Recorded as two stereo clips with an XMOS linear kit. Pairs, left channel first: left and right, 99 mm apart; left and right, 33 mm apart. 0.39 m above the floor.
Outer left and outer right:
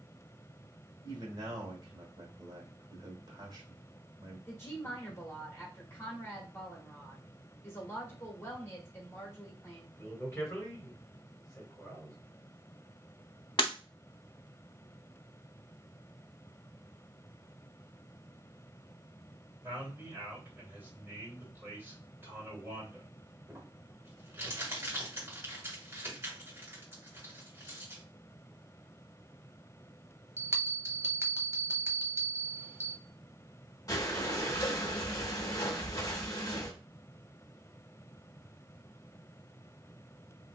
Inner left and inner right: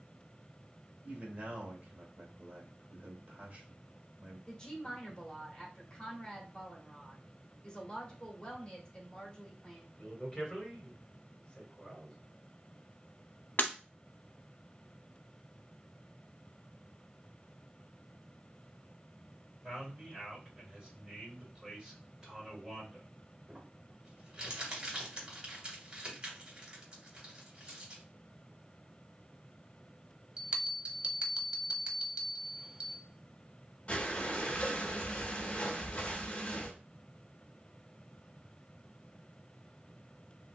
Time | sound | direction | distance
1.0 | a man speaking | 50° right (ahead or behind) | 1.3 m
4.5 | a woman speaking | 30° left (ahead or behind) | 1.3 m
10.0 | a man speaking | 25° left (ahead or behind) | 2 m
13.6 | breaking glass | 55° left (ahead or behind) | 0.8 m
19.6 | a man speaking | 20° right (ahead or behind) | 2.5 m
23.5 | crumpling | 25° right (ahead or behind) | 2 m
30.4 | a bell | 25° right (ahead or behind) | 0.8 m
33.9 | breathing | 35° left (ahead or behind) | 0.9 m